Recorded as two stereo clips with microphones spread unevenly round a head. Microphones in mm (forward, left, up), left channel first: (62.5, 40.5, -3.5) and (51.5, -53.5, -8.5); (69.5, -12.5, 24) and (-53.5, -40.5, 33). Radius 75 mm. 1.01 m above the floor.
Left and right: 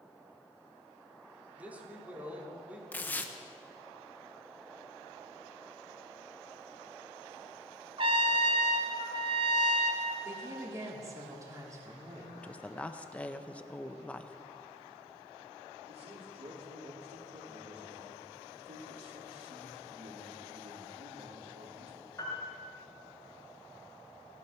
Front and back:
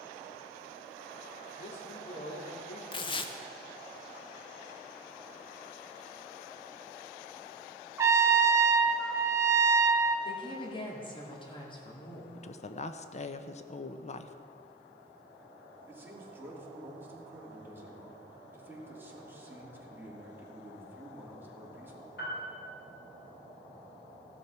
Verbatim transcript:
This we will increase. They came again several times for more. It was the last day of his old life. It seems dreadful almost to thirty years ago. I think this seems to be a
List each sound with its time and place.
1.6 s a man speaking: 20° right, 2.5 m
2.9 s tearing paper: 15° left, 1.0 m
8.0 s a trumpet: 105° right, 0.7 m
10.2 s a woman speaking: 40° right, 2.5 m
12.3 s a woman speaking: 5° left, 0.9 m
15.9 s a man speaking: 90° right, 3 m
22.2 s a piano: 25° left, 4 m